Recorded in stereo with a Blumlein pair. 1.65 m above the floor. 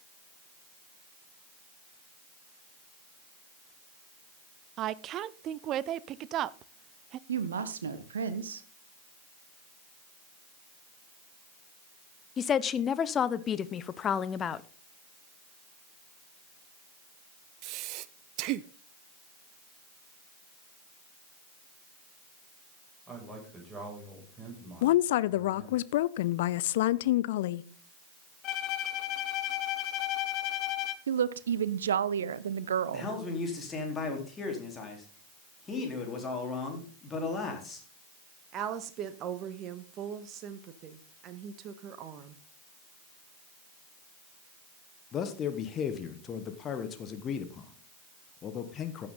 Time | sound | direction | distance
4.8 | a woman speaking | 35° right | 0.6 m
7.3 | a woman speaking | 65° right | 1.3 m
12.4 | a woman speaking | 25° left | 0.8 m
17.6 | breathing | 40° right | 0.6 m
23.1 | a man speaking | 10° right | 7 m
24.8 | a woman speaking | 55° left | 0.6 m
28.4 | a violin | 40° left | 1.0 m
31.1 | a woman speaking | 65° right | 0.8 m
32.9 | a man speaking | 20° left | 4 m
38.5 | a woman speaking | 35° right | 1.6 m
45.1 | a man speaking | 30° left | 1.5 m